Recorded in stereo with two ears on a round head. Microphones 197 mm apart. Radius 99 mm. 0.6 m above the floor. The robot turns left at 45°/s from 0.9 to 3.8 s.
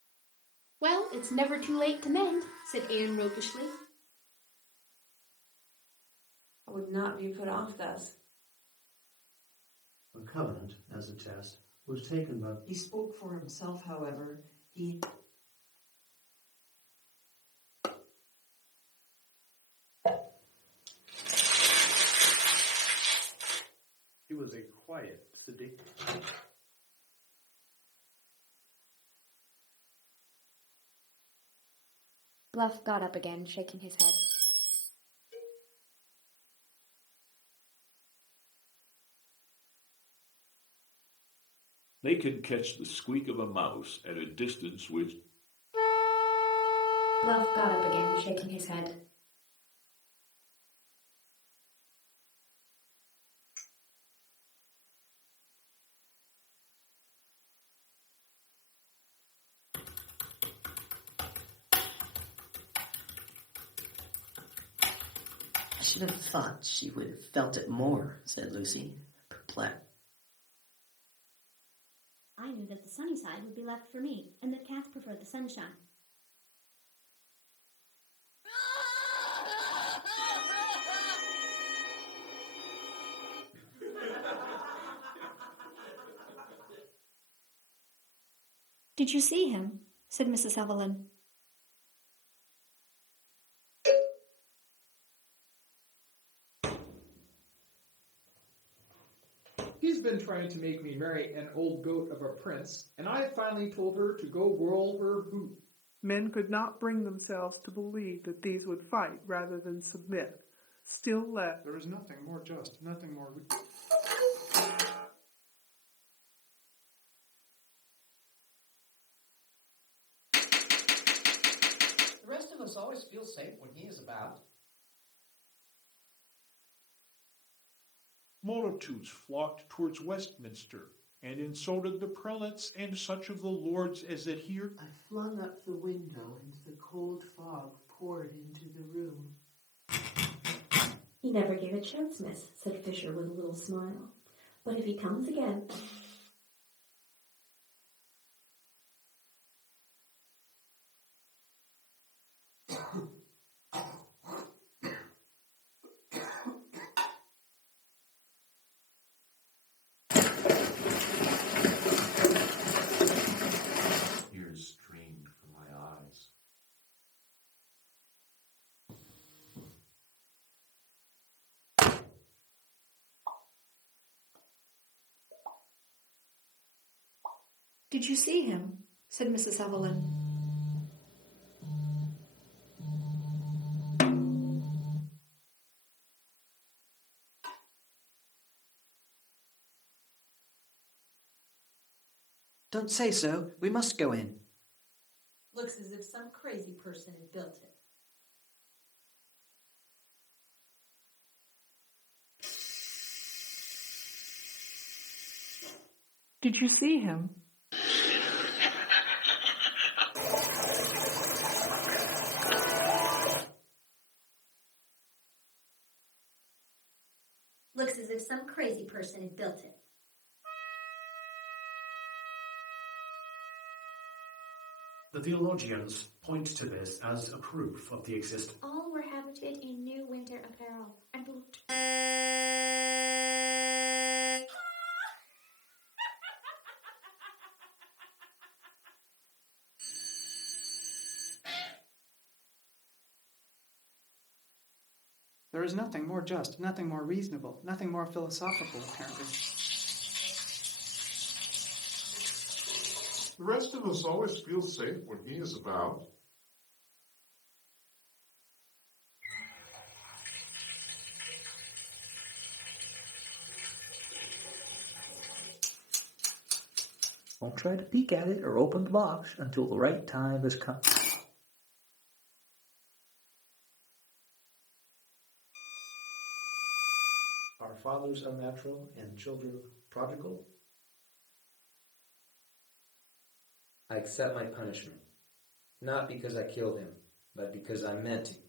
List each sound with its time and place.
0.8 s a woman speaking: 140° right, 1.6 m; by 3.8 s 95° left, 1.6 m
6.7 s a woman speaking: 25° right (ahead or behind), 2 m
10.1 s a man speaking: 65° right (ahead or behind), 3.5 m
12.7 s a woman speaking: 20° left (ahead or behind), 4.5 m
15.0 s chopping: 20° left (ahead or behind), 1.0 m
20.1 s crumpling: 35° right (ahead or behind), 2.5 m
24.3 s a man speaking: 10° right (ahead or behind), 1.9 m
25.8 s a microwave: 40° right (ahead or behind), 3.5 m
32.5 s a woman speaking: 20° right (ahead or behind), 0.7 m
34.0 s a clink: 30° right (ahead or behind), 0.7 m
35.3 s a cowbell: 60° left (ahead or behind), 2 m
42.0 s a man speaking: 35° left (ahead or behind), 1.0 m
45.7 s a flute: 25° left (ahead or behind), 0.5 m
47.2 s a woman speaking: 25° left (ahead or behind), 3 m
53.6 s a clink: 15° left (ahead or behind), 4 m
59.7 s typing on a keyboard: 30° left (ahead or behind), 2.5 m
65.8 s a man speaking: 20° right (ahead or behind), 1.5 m
72.4 s a woman speaking: 30° right (ahead or behind), 1.0 m
78.5 s crying: 25° left (ahead or behind), 0.7 m
80.2 s a violin: 25° left (ahead or behind), 1.2 m
83.5 s laughter: 55° right (ahead or behind), 2 m
89.0 s a woman speaking: 30° right (ahead or behind), 0.7 m
93.8 s a cowbell: 55° right (ahead or behind), 3.5 m
96.6 s a thud: 35° right (ahead or behind), 1.2 m
99.8 s a woman speaking: 45° right (ahead or behind), 1.2 m
106.0 s a woman speaking: 10° left (ahead or behind), 0.6 m
111.6 s a man speaking: 45° right (ahead or behind), 1.3 m
113.5 s a chime: 70° right (ahead or behind), 1.2 m
120.3 s a gunshot: 50° left (ahead or behind), 1.0 m
122.2 s a man speaking: 25° right (ahead or behind), 3 m
128.4 s a man speaking: 5° left (ahead or behind), 0.8 m
134.8 s a woman speaking: 15° right (ahead or behind), 4 m
139.9 s a zipper: 60° left (ahead or behind), 1.0 m
141.2 s a woman speaking: 30° right (ahead or behind), 2 m
145.7 s a snare drum: 30° right (ahead or behind), 6 m
152.7 s throat clearing: 85° right, 3.5 m
157.0 s tapping: 65° right (ahead or behind), 2.5 m
160.1 s a rattle: 45° left (ahead or behind), 1.4 m
164.3 s a man speaking: 40° right (ahead or behind), 4 m
168.9 s cutlery clinking: 25° right (ahead or behind), 3 m
171.8 s a gunshot: 75° right (ahead or behind), 0.5 m
173.3 s a pop: 65° right (ahead or behind), 1.0 m
177.9 s a woman speaking: 40° right (ahead or behind), 1.5 m
179.6 s a phone buzzing: 25° left (ahead or behind), 3.5 m
184.0 s a snare drum: 35° left (ahead or behind), 0.6 m
187.4 s tapping: 40° right (ahead or behind), 3 m
192.7 s a man speaking: 5° right (ahead or behind), 0.9 m
195.5 s a woman speaking: 30° right (ahead or behind), 3 m
202.4 s a hiss: 40° left (ahead or behind), 2.5 m
206.4 s a woman speaking: 5° right (ahead or behind), 0.6 m
207.7 s laughter: 40° left (ahead or behind), 1.2 m
210.2 s dripping: 15° right (ahead or behind), 2.5 m
212.4 s a chime: 5° left (ahead or behind), 1.1 m
217.8 s a woman speaking: 60° right (ahead or behind), 3 m
220.4 s a trumpet: 75° right (ahead or behind), 3 m
225.1 s a man speaking: 75° right (ahead or behind), 3 m
228.6 s a woman speaking: 50° left (ahead or behind), 1.9 m
231.7 s a buzzer: 5° right (ahead or behind), 4.5 m
234.5 s laughter: 65° right (ahead or behind), 3 m
239.8 s a bell: 45° right (ahead or behind), 4.5 m
241.4 s a cat meowing: 5° left (ahead or behind), 1.7 m
245.5 s a man speaking: centre (ahead or behind), 1.3 m
248.4 s a running tap: 25° left (ahead or behind), 4 m
253.4 s a man speaking: 20° right (ahead or behind), 5 m
259.2 s a running tap: 10° left (ahead or behind), 5 m
265.6 s scissors: 70° right (ahead or behind), 4 m
267.4 s a man speaking: 15° right (ahead or behind), 0.6 m
270.8 s a camera shutter: 40° left (ahead or behind), 2 m
275.6 s a violin: 35° left (ahead or behind), 0.5 m
277.6 s a man speaking: 60° right (ahead or behind), 2.5 m
283.9 s a man speaking: 25° left (ahead or behind), 1.6 m